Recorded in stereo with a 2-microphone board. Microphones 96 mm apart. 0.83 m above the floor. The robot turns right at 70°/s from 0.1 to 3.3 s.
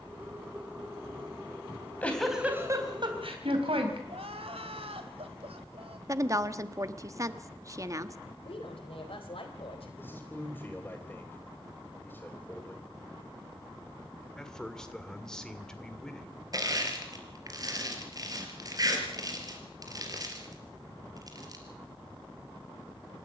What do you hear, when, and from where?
1.7 s a giggle: 40° left (ahead or behind), 3 m; by 4.0 s 70° right (ahead or behind), 3 m
4.1 s crying: 85° right, 1.8 m
6.1 s a woman speaking: 35° right (ahead or behind), 1.2 m
8.4 s a woman speaking: 80° left, 4 m
10.0 s a man speaking: 20° left (ahead or behind), 3 m
14.3 s a man speaking: 10° left (ahead or behind), 2 m
16.5 s crushing: 40° right (ahead or behind), 3.5 m